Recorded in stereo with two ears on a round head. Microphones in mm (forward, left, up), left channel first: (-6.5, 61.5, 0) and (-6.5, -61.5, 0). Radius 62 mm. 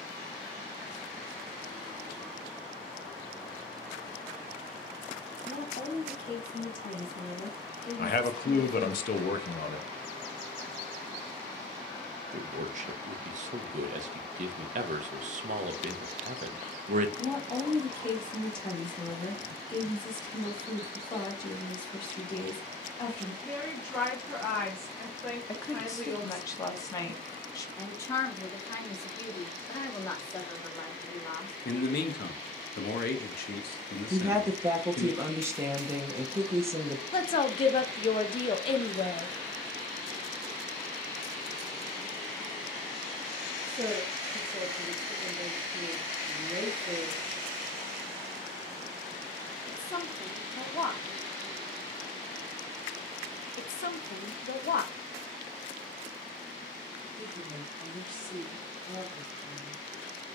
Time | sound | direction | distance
5.5 | a woman speaking | 60° left (ahead or behind) | 2 m
8.0 | a man speaking | 65° left (ahead or behind) | 0.6 m
12.3 | a man speaking | 55° right (ahead or behind) | 0.6 m
17.2 | a woman speaking | 35° left (ahead or behind) | 1.7 m
23.4 | a woman speaking | 10° left (ahead or behind) | 1.0 m
25.5 | a woman speaking | 25° left (ahead or behind) | 0.8 m
27.8 | a woman speaking | 20° left (ahead or behind) | 0.9 m
31.6 | a man speaking | 70° left (ahead or behind) | 1.0 m
34.1 | a woman speaking | 20° right (ahead or behind) | 0.6 m
37.1 | a woman speaking | 35° left (ahead or behind) | 0.5 m
43.7 | a woman speaking | 20° right (ahead or behind) | 0.7 m
49.7 | a woman speaking | 30° left (ahead or behind) | 1.0 m
53.6 | a woman speaking | 70° left (ahead or behind) | 0.6 m
57.2 | a woman speaking | 5° right (ahead or behind) | 1.6 m